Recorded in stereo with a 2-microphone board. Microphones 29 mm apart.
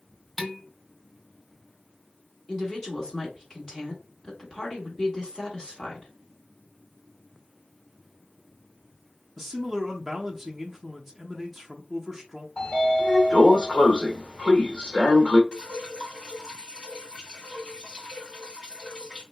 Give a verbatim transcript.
Individuals might be content, but the party would be dissatisfied. A similar unbalancing influence emanates from overstrong... Doors closing. Please stand clear.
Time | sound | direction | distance
0.4 | dishes clattering | centre (ahead or behind) | 1.6 m
2.5 | a woman speaking | 25° left (ahead or behind) | 1.7 m
9.4 | a man speaking | centre (ahead or behind) | 0.7 m
12.6 | a sliding door | 35° left (ahead or behind) | 0.9 m
15.5 | dripping | 30° left (ahead or behind) | 1.3 m